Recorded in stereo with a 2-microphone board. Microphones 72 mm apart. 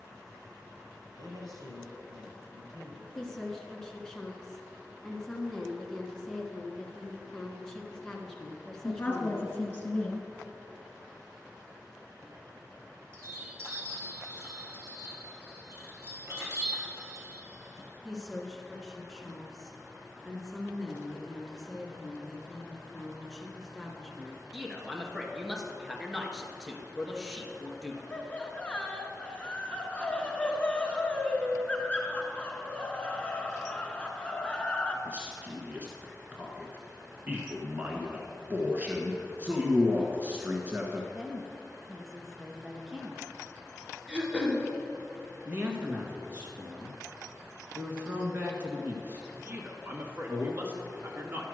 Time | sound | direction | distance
1.2 | a man speaking | 55° right (ahead or behind) | 2.5 m
3.1 | a woman speaking | 10° left (ahead or behind) | 1.2 m
8.8 | a woman speaking | 30° left (ahead or behind) | 1.8 m
12.2 | a chime | 40° right (ahead or behind) | 2 m
18.0 | a woman speaking | centre (ahead or behind) | 1.7 m
24.5 | a man speaking | 10° right (ahead or behind) | 1.6 m
28.1 | laughter | 20° left (ahead or behind) | 1.2 m
35.0 | a man speaking | 25° right (ahead or behind) | 1.1 m
41.1 | a woman speaking | 5° right (ahead or behind) | 1.2 m
44.1 | throat clearing | 15° right (ahead or behind) | 1.8 m
45.5 | a man speaking | 20° right (ahead or behind) | 1.8 m
49.5 | a man speaking | 35° right (ahead or behind) | 1.4 m